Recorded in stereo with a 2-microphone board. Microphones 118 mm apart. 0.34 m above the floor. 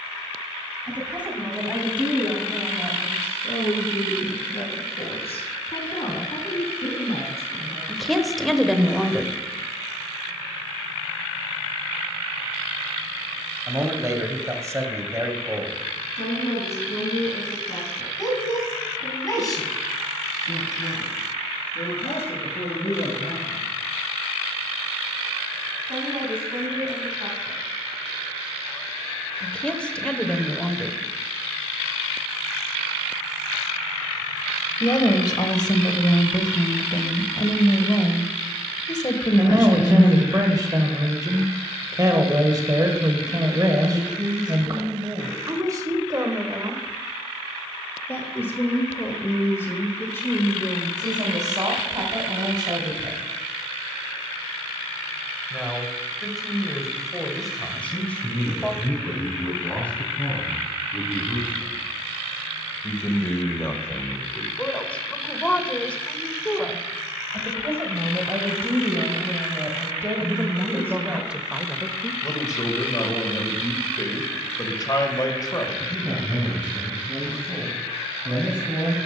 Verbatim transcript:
At the present moment, I really understand that so deeply. But of course, tell me more. How do you feel about experimental I can't thinking? stand it any longer. A moment later, he felt suddenly very cold. Telling me this failure is successful. It's desperation. That's right. So he paused it before he knew what had happened. Tell me why this failure is successful. I can't stand it any longer. The others all assembled around witnessing the thing, and in their way, he said pretty And much now we come to the Frenchtown region. Cattle graze there till you can't rest. Please and come aboard. I wish you'd go, Morel. That is one important reason the chain burns. Season with salt, pepper, and anchovy pit. Now, fifteen years before this time, It seems to me that anybody who has lost a pen would be rueful. We can do nothing with it. Or else Uncle Roger is coming for us. At the present moment, I have a duty on hand that I don't We will think never is go right. out to fight other people. Little children not only have a deep faith, but a childlike trust. I think I'll never understand what the war is for. But I must warn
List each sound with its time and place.
0.9 s a woman speaking: 10° right (ahead or behind), 1.9 m
3.2 s a woman speaking: 60° left (ahead or behind), 4 m
5.7 s a woman speaking: 65° left (ahead or behind), 3 m
7.9 s a woman speaking: centre (ahead or behind), 1.0 m
13.7 s a man speaking: 25° right (ahead or behind), 1.4 m
16.2 s a woman speaking: 75° left (ahead or behind), 4 m
18.2 s a woman speaking: 35° left (ahead or behind), 2 m
21.8 s a man speaking: 60° left (ahead or behind), 4.5 m
25.9 s a woman speaking: 55° right (ahead or behind), 3 m
29.4 s a woman speaking: 10° left (ahead or behind), 0.9 m
34.8 s a woman speaking: 40° left (ahead or behind), 1.1 m
39.4 s a man speaking: 35° right (ahead or behind), 1.2 m
43.8 s a woman speaking: 40° right (ahead or behind), 1.5 m
45.5 s a woman speaking: 30° right (ahead or behind), 1.0 m
48.1 s a woman speaking: 25° left (ahead or behind), 1.3 m
51.0 s a woman speaking: 40° right (ahead or behind), 1.6 m
55.5 s a man speaking: centre (ahead or behind), 1.4 m
57.7 s a man speaking: 10° left (ahead or behind), 3 m
62.8 s a man speaking: 25° left (ahead or behind), 1.2 m
64.6 s a woman speaking: 10° left (ahead or behind), 0.9 m
67.3 s a woman speaking: 25° right (ahead or behind), 1.4 m
70.2 s a man speaking: 10° right (ahead or behind), 0.9 m
72.2 s a man speaking: 35° left (ahead or behind), 1.7 m
75.8 s a man speaking: 15° right (ahead or behind), 2 m